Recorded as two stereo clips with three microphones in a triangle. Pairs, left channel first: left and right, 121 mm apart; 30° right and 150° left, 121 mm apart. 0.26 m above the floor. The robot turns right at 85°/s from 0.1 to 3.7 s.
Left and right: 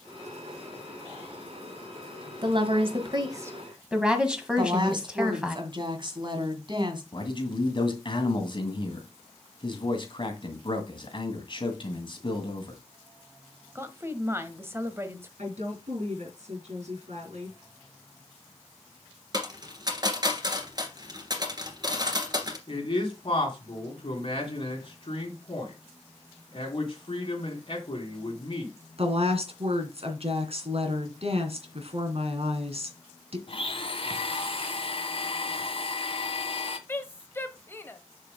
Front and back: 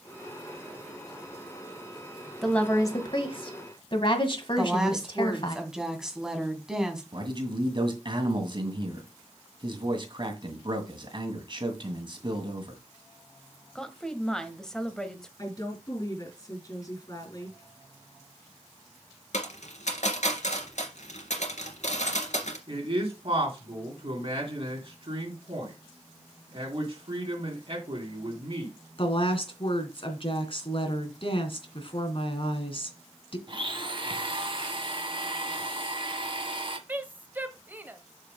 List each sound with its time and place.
2.4 s a woman speaking: 120° right, 1.5 m; by 5.6 s 10° right, 1.5 m
4.6 s a woman speaking: 125° right, 2 m
7.1 s a man speaking: 120° left, 2 m
13.8 s a woman speaking: 105° right, 1.1 m
15.4 s a woman speaking: 90° right, 5 m
19.3 s a dropped coin: 35° right, 2 m
22.7 s a man speaking: 125° left, 3 m
29.0 s a woman speaking: 65° right, 2.5 m
33.5 s a blender: 115° left, 1.1 m
36.9 s a woman speaking: 110° left, 1.1 m